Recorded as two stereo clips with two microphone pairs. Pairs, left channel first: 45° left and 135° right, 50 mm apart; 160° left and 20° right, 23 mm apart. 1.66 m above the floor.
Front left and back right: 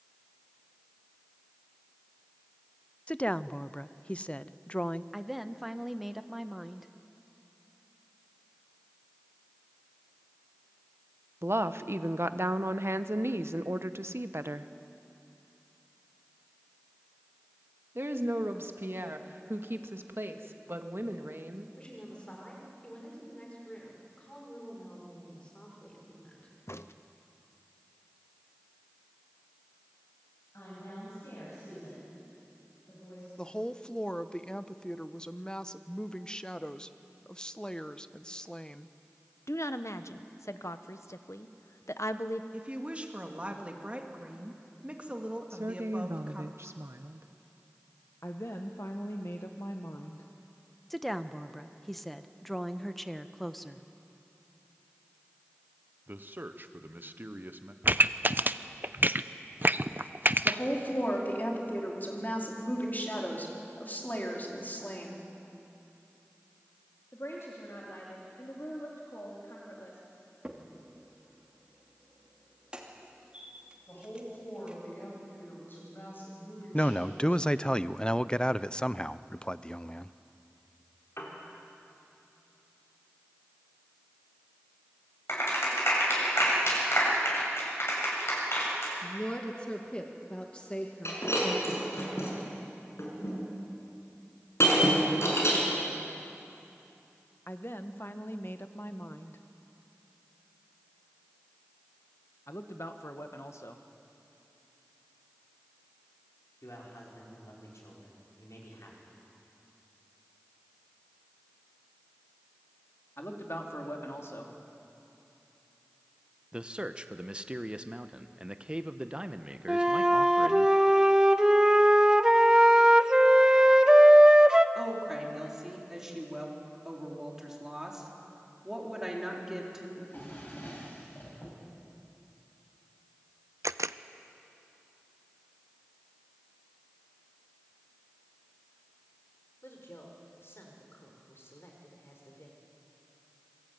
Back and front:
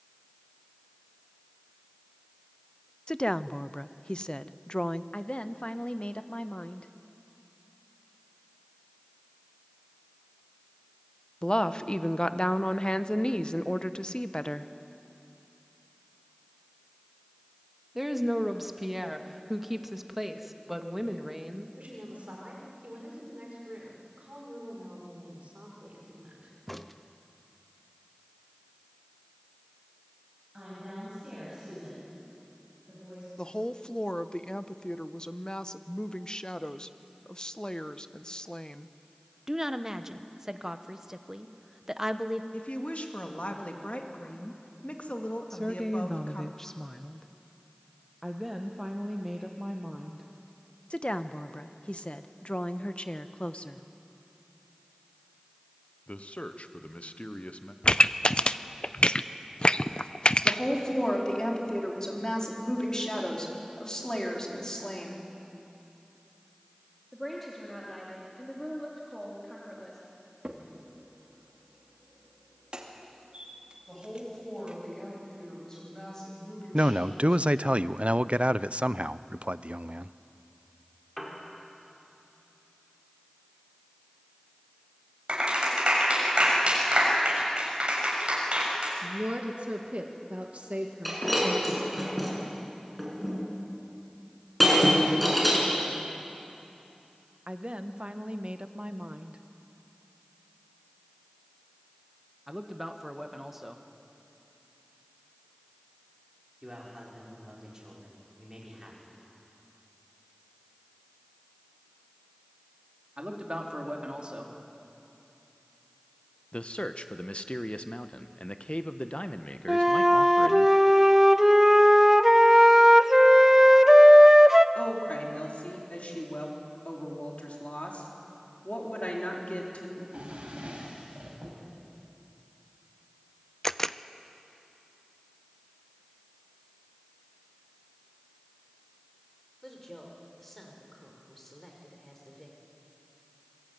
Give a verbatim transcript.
Sit down, Barbara, he said, drawing. I then finally made up my mind. Bluff even got down on hands and knees in order to see better. There is no Robespierre who keeps his place, but women reign. Pushing him aside, he went into the next room, calling little Melanie names softly as he went. I'm downstairs, Susan. The voice. The whole floor of the amphitheater was a mass of moving shadows, of slayers and slain. Do not imagine, said Godfrey stiffly, that I believe. If you wish for a lively bright green, mix a little of Sergei the above Ivanovich smiled. I then finally made up my mind. Sit down, Barbara, he said, drawing her chair closer. The search for the mysterious man. The whole floor of the amphitheater was a mass of moving shadows, of slayers and slain. The branches were not lighted, and the room looked cold and comfortless. The whole floor of the amphitheater was a mass of moving No, no, do as I tell you, and I will get out of it somehow, replied the young man. Nor did Sir Pip vouchsafe her. I then finally made up my mind. I looked about for a weapon also. You have a husband and lovely children. You may be happy. I looked about for a weapon also. The search for the mysterious mountain and the cave of the diamond makers might offer a new... Oh, cried Elsie as she wept over Walter's loss. What would I not give to... Little Joe, the son of the cook, was selected as the victim.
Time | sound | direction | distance
3.1 | a woman speaking | 110° left | 0.5 m
5.1 | a woman speaking | 140° left | 1.0 m
11.4 | a woman speaking | 155° right | 0.9 m
17.9 | a woman speaking | 100° right | 1.7 m
21.8 | a woman speaking | 20° right | 6.5 m
26.7 | a crack | 75° left | 0.7 m
30.5 | a woman speaking | 40° left | 9 m
33.4 | a woman speaking | 115° left | 0.8 m
39.5 | a woman speaking | 45° left | 1.1 m
42.5 | a woman speaking | 165° left | 2 m
45.5 | a woman speaking | 125° right | 0.8 m
48.2 | a woman speaking | 65° left | 1.3 m
50.9 | a woman speaking | 135° left | 1.0 m
56.1 | a man speaking | straight behind | 1.0 m
57.8 | a pop | 165° right | 0.6 m
60.5 | a woman speaking | 100° left | 4 m
67.1 | a woman speaking | 75° left | 3 m
70.4 | a crack | 65° right | 2.5 m
73.9 | a woman speaking | 95° left | 9 m
76.7 | a man speaking | 20° right | 0.5 m
81.2 | a piano | 70° left | 4 m
85.3 | a clap | 15° left | 7 m
89.0 | a woman speaking | 20° right | 1.9 m
91.0 | breaking glass | 70° left | 6.5 m
97.5 | a woman speaking | 10° left | 1.4 m
102.5 | a man speaking | 55° left | 1.3 m
106.6 | a man speaking | 45° left | 6 m
113.2 | a man speaking | 20° left | 3 m
116.5 | a man speaking | 160° left | 0.9 m
119.7 | a flute | 70° right | 0.8 m
124.8 | a woman speaking | 145° left | 4 m
130.0 | a drawer | straight ahead | 5 m
133.6 | a camera shutter | 130° right | 0.6 m
139.6 | a woman speaking | 80° left | 4.5 m